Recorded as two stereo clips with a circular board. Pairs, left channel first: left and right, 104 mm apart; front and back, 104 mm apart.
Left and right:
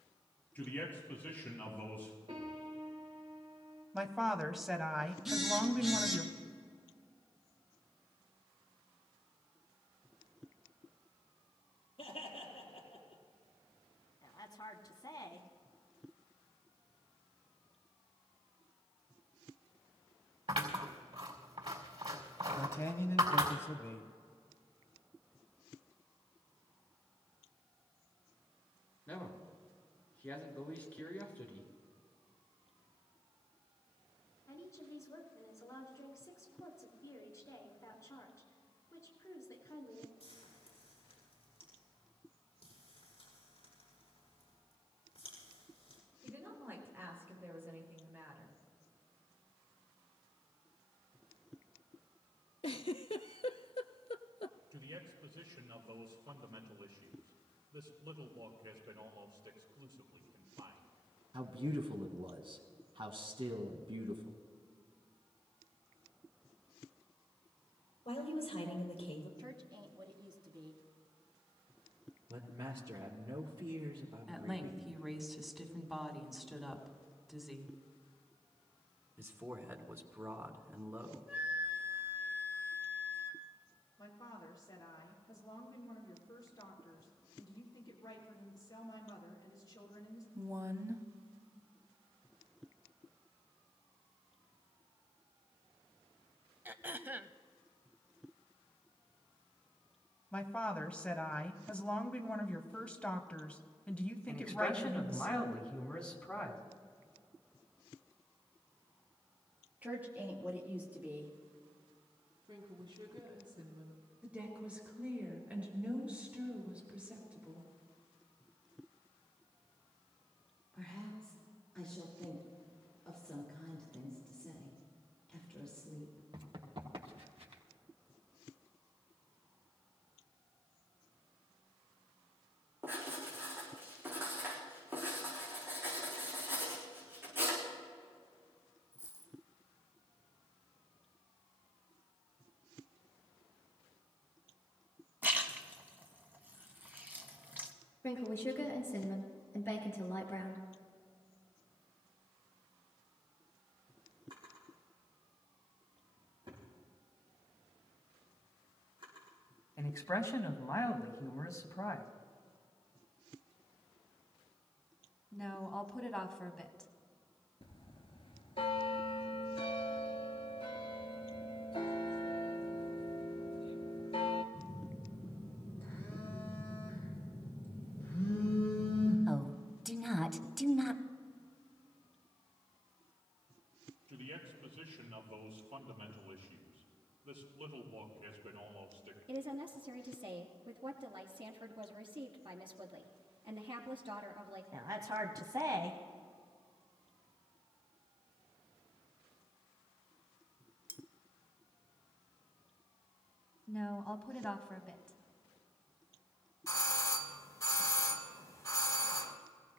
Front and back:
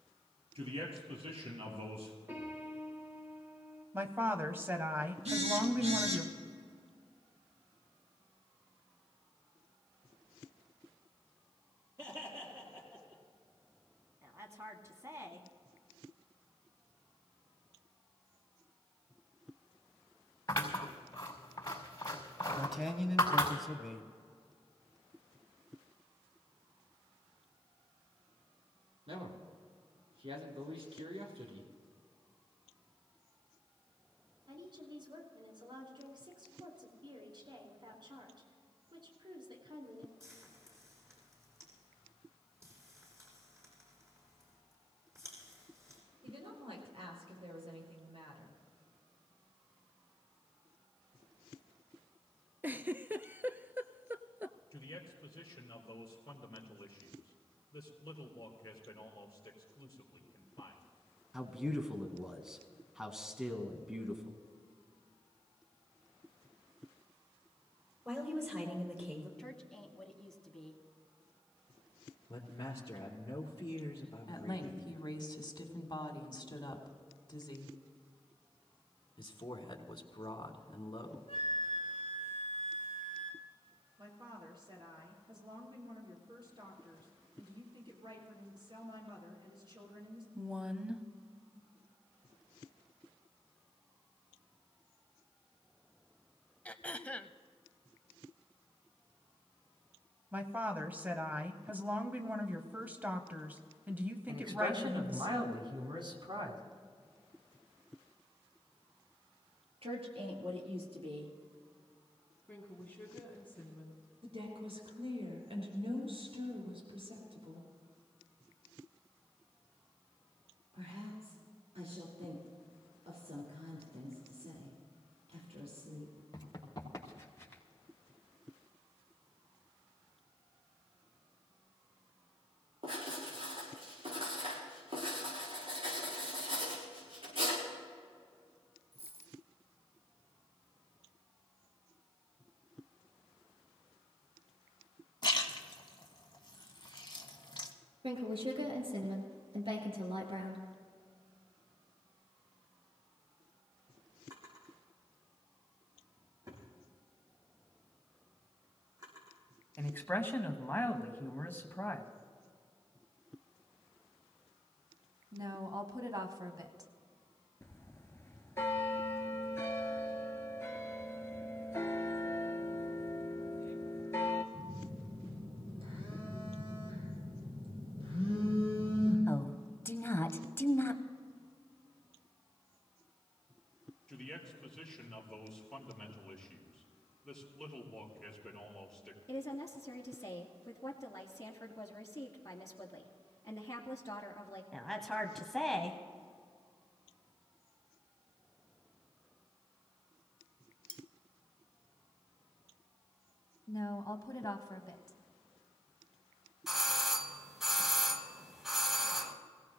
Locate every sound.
0.6 s a man speaking: 165° left, 4 m
2.3 s a piano: 115° right, 5 m
3.9 s a woman speaking: 175° right, 1.0 m
5.2 s a phone buzzing: 175° right, 2.5 m
12.0 s laughter: 115° left, 4.5 m
14.2 s a woman speaking: 130° left, 2 m
20.5 s scissors: 60° right, 4.5 m
22.6 s a man speaking: 95° left, 1.1 m
29.1 s a man speaking: 165° left, 3.5 m
34.5 s a woman speaking: 145° left, 3.5 m
40.2 s frying: 115° left, 7 m
46.2 s a woman speaking: 160° right, 5 m
52.6 s a giggle: 110° left, 0.5 m
54.7 s a man speaking: 50° right, 4 m
61.3 s a man speaking: 95° right, 1.7 m
68.0 s a woman speaking: 110° left, 5 m
69.4 s a woman speaking: 80° right, 1.9 m
72.3 s a man speaking: 55° right, 4 m
74.3 s a woman speaking: straight ahead, 1.9 m
79.2 s a man speaking: 30° right, 2 m
81.3 s a flute: 15° right, 1.6 m
84.0 s a woman speaking: 145° left, 4.5 m
90.3 s a woman speaking: 110° right, 1.0 m
96.7 s throat clearing: 55° right, 0.6 m
100.3 s a woman speaking: 145° left, 1.1 m
104.3 s a man speaking: 165° left, 2.5 m
109.8 s a woman speaking: 165° right, 4 m
112.5 s a woman speaking: 70° right, 2.5 m
114.2 s a woman speaking: 165° right, 4 m
120.7 s a woman speaking: 170° left, 4.5 m
126.3 s running footsteps: 50° right, 4 m; by 127.6 s 70° right, 3.5 m
132.8 s writing: 155° right, 7.5 m
138.9 s a dropped coin: 155° left, 1.9 m
145.2 s a splash: 20° right, 1.4 m
148.0 s a woman speaking: 155° left, 3 m
154.3 s a drawer: 130° right, 6 m
159.8 s a man speaking: 55° left, 1.3 m
165.3 s a woman speaking: 170° left, 1.3 m
167.6 s a bell: 65° left, 1.3 m
174.5 s a phone buzzing: 160° left, 5 m
179.3 s a woman speaking: 5° right, 1.0 m
184.1 s a man speaking: 85° right, 4.5 m
189.3 s a woman speaking: 55° right, 3 m
194.7 s a woman speaking: 85° right, 1.2 m
200.9 s cutlery clinking: 60° right, 0.5 m
203.7 s a woman speaking: 15° left, 1.2 m
206.7 s a doorbell: 95° left, 1.7 m